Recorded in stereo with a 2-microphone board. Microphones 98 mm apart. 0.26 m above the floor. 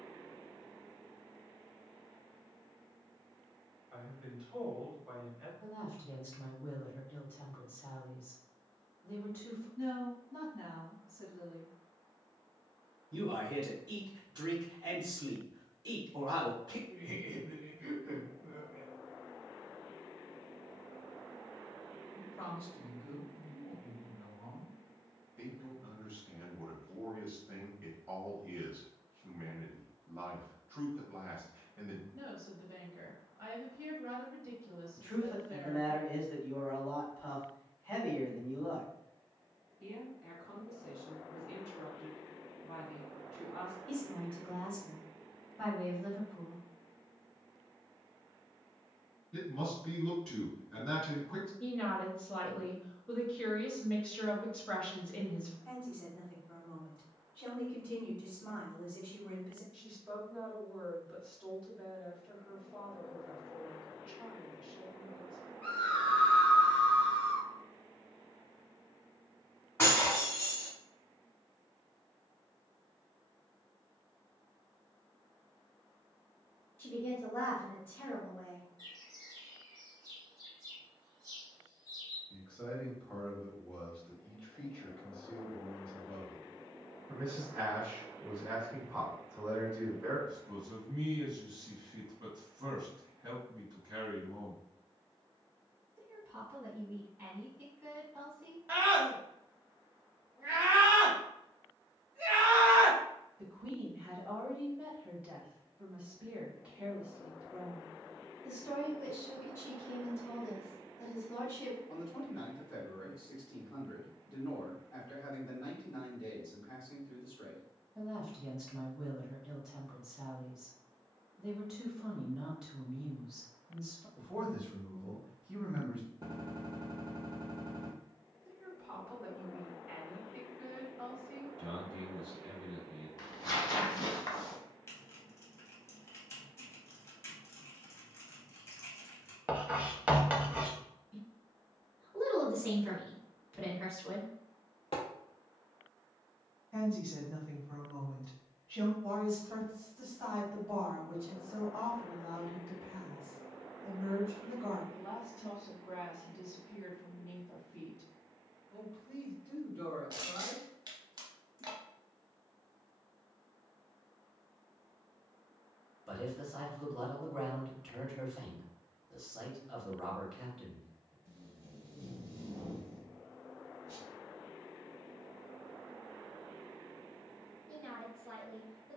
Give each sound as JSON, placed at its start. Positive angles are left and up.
{"t": 3.9, "sound": "a man speaking", "side_deg": -10, "distance_m": 1.1}
{"t": 5.6, "sound": "a woman speaking", "side_deg": 20, "distance_m": 1.2}
{"t": 9.8, "sound": "a woman speaking", "side_deg": -40, "distance_m": 1.3}
{"t": 13.1, "sound": "a man speaking", "side_deg": -45, "distance_m": 1.4}
{"t": 16.9, "sound": "laughter", "side_deg": -15, "distance_m": 1.4}
{"t": 22.1, "sound": "a man speaking", "side_deg": 20, "distance_m": 1.0}
{"t": 25.4, "sound": "a man speaking", "side_deg": -20, "distance_m": 0.9}
{"t": 32.1, "sound": "a woman speaking", "side_deg": -30, "distance_m": 1.1}
{"t": 34.9, "sound": "a man speaking", "side_deg": 20, "distance_m": 1.6}
{"t": 39.8, "sound": "a woman speaking", "side_deg": 0, "distance_m": 1.4}
{"t": 43.9, "sound": "a woman speaking", "side_deg": 10, "distance_m": 1.2}
{"t": 49.3, "sound": "a man speaking", "side_deg": 5, "distance_m": 1.9}
{"t": 51.6, "sound": "a woman speaking", "side_deg": 10, "distance_m": 0.9}
{"t": 55.6, "sound": "a woman speaking", "side_deg": 15, "distance_m": 1.2}
{"t": 59.7, "sound": "a woman speaking", "side_deg": -15, "distance_m": 1.8}
{"t": 65.6, "sound": "a scream", "side_deg": 15, "distance_m": 0.9}
{"t": 69.8, "sound": "breaking glass", "side_deg": 25, "distance_m": 0.9}
{"t": 76.8, "sound": "a woman speaking", "side_deg": 20, "distance_m": 0.9}
{"t": 78.8, "sound": "a bird", "side_deg": -45, "distance_m": 1.8}
{"t": 82.3, "sound": "a man speaking", "side_deg": 10, "distance_m": 0.9}
{"t": 87.1, "sound": "a man speaking", "side_deg": -15, "distance_m": 1.9}
{"t": 90.3, "sound": "a man speaking", "side_deg": -45, "distance_m": 1.9}
{"t": 96.0, "sound": "a woman speaking", "side_deg": -20, "distance_m": 1.8}
{"t": 98.7, "sound": "a scream", "side_deg": -20, "distance_m": 1.1}
{"t": 103.4, "sound": "a woman speaking", "side_deg": -15, "distance_m": 1.3}
{"t": 108.4, "sound": "a woman speaking", "side_deg": 30, "distance_m": 1.8}
{"t": 111.9, "sound": "a man speaking", "side_deg": 25, "distance_m": 1.3}
{"t": 118.0, "sound": "a woman speaking", "side_deg": -5, "distance_m": 1.1}
{"t": 124.2, "sound": "a man speaking", "side_deg": -15, "distance_m": 0.9}
{"t": 126.2, "sound": "a gunshot", "side_deg": -40, "distance_m": 1.0}
{"t": 128.4, "sound": "a woman speaking", "side_deg": -15, "distance_m": 1.6}
{"t": 131.6, "sound": "a man speaking", "side_deg": -20, "distance_m": 1.6}
{"t": 133.2, "sound": "tearing paper", "side_deg": 40, "distance_m": 0.7}
{"t": 134.9, "sound": "typing on a keyboard", "side_deg": 30, "distance_m": 0.7}
{"t": 139.5, "sound": "writing", "side_deg": -15, "distance_m": 0.6}
{"t": 141.1, "sound": "a woman speaking", "side_deg": -20, "distance_m": 1.5}
{"t": 144.9, "sound": "tapping", "side_deg": 70, "distance_m": 0.5}
{"t": 146.7, "sound": "a woman speaking", "side_deg": 10, "distance_m": 1.5}
{"t": 149.0, "sound": "a woman speaking", "side_deg": -20, "distance_m": 1.5}
{"t": 154.9, "sound": "a woman speaking", "side_deg": 25, "distance_m": 1.4}
{"t": 158.7, "sound": "a man speaking", "side_deg": 25, "distance_m": 1.1}
{"t": 160.1, "sound": "crushing", "side_deg": -45, "distance_m": 0.6}
{"t": 166.1, "sound": "a man speaking", "side_deg": -5, "distance_m": 1.1}
{"t": 171.2, "sound": "tape being pulled", "side_deg": -30, "distance_m": 1.8}
{"t": 177.7, "sound": "a woman speaking", "side_deg": 10, "distance_m": 1.2}